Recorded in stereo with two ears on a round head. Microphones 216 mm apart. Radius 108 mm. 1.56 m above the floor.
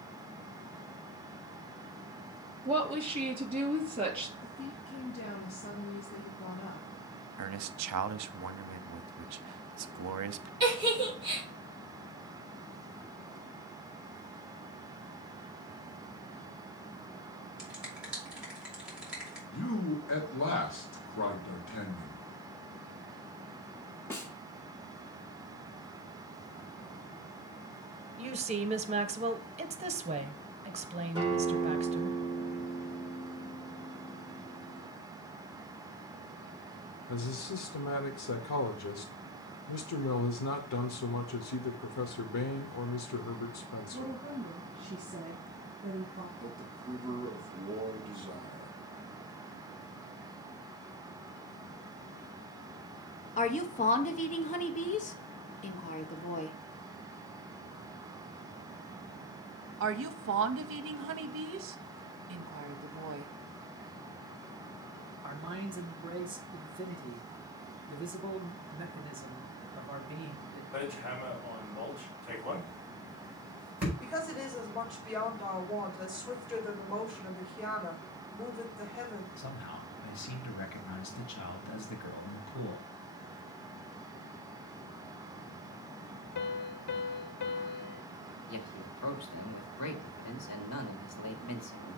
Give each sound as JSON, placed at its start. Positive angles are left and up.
{"t": 2.6, "sound": "a woman speaking", "side_deg": -25, "distance_m": 2.5}
{"t": 4.4, "sound": "a woman speaking", "side_deg": 25, "distance_m": 1.4}
{"t": 7.4, "sound": "a man speaking", "side_deg": -75, "distance_m": 0.6}
{"t": 10.6, "sound": "a giggle", "side_deg": -20, "distance_m": 4.5}
{"t": 17.6, "sound": "a finger snap", "side_deg": -5, "distance_m": 2.5}
{"t": 19.5, "sound": "a man speaking", "side_deg": 55, "distance_m": 1.2}
{"t": 24.1, "sound": "a snare drum", "side_deg": 10, "distance_m": 1.1}
{"t": 28.2, "sound": "a woman speaking", "side_deg": -30, "distance_m": 0.8}
{"t": 31.1, "sound": "a guitar", "side_deg": -20, "distance_m": 5.5}
{"t": 37.1, "sound": "a man speaking", "side_deg": 75, "distance_m": 0.8}
{"t": 43.9, "sound": "a woman speaking", "side_deg": -30, "distance_m": 1.5}
{"t": 46.4, "sound": "a man speaking", "side_deg": -20, "distance_m": 3.5}
{"t": 53.4, "sound": "a woman speaking", "side_deg": 30, "distance_m": 0.9}
{"t": 59.8, "sound": "a woman speaking", "side_deg": -55, "distance_m": 0.8}
{"t": 65.2, "sound": "a man speaking", "side_deg": -20, "distance_m": 1.8}
{"t": 70.7, "sound": "hammering", "side_deg": -5, "distance_m": 4.5}
{"t": 74.0, "sound": "a woman speaking", "side_deg": 0, "distance_m": 5.0}
{"t": 79.4, "sound": "a man speaking", "side_deg": 75, "distance_m": 1.1}
{"t": 86.3, "sound": "a piano", "side_deg": 75, "distance_m": 0.9}
{"t": 88.5, "sound": "a man speaking", "side_deg": 75, "distance_m": 1.4}